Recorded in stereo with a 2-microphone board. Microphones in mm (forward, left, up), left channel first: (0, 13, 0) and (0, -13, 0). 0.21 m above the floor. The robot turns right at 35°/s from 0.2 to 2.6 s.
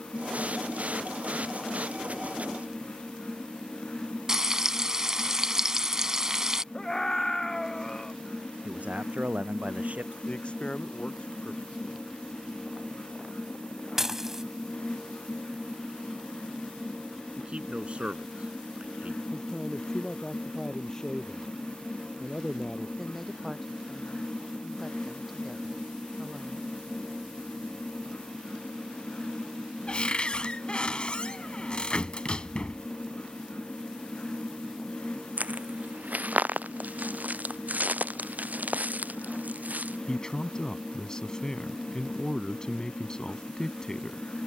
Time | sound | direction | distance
4.3 | frying | 25° right (ahead or behind) | ?
6.7 | a scream | 15° left (ahead or behind) | ?
8.6 | a man speaking | 60° right (ahead or behind) | ?
10.2 | a man speaking | 45° left (ahead or behind) | ?
14.0 | dishes clattering | 15° right (ahead or behind) | ?
17.4 | a man speaking | 45° right (ahead or behind) | ?
19.3 | a man speaking | 20° left (ahead or behind) | ?
23.0 | a woman speaking | centre (ahead or behind) | ?
29.9 | a cupboard door | 40° left (ahead or behind) | ?
35.4 | footsteps | 80° right | ?
40.1 | a man speaking | 30° left (ahead or behind) | ?